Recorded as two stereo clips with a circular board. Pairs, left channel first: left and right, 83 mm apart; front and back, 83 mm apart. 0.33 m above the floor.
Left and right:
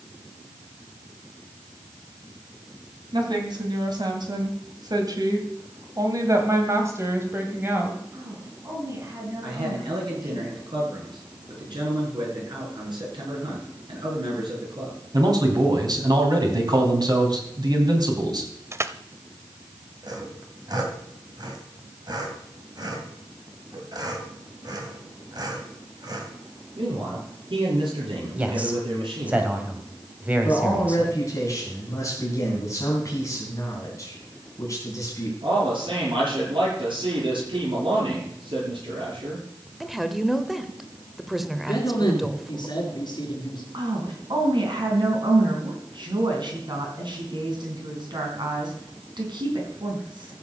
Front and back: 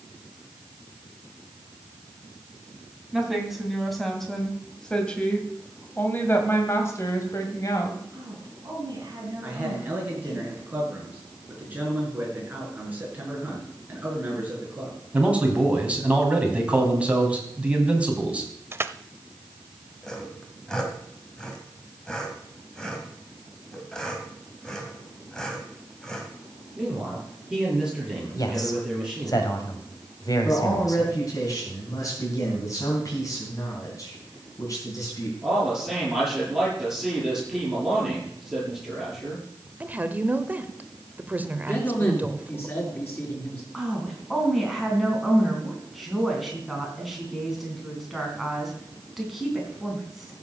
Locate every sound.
3.1 s a woman speaking: 95° right, 3 m; by 8.0 s 30° right, 2.5 m
8.1 s a woman speaking: 140° right, 7.5 m
9.4 s a man speaking: 110° right, 5.5 m
15.1 s a man speaking: 110° right, 3 m
18.7 s crushing: 130° right, 0.6 m
20.0 s sawing: 80° right, 2.5 m
26.7 s a man speaking: 100° right, 6.5 m
28.4 s a man speaking: 25° right, 2 m
30.4 s a man speaking: 45° left, 3.5 m
35.4 s a man speaking: 100° right, 8 m
39.8 s a woman speaking: 170° right, 1.0 m
41.7 s a man speaking: 60° left, 4.5 m
43.7 s a woman speaking: 95° right, 3.5 m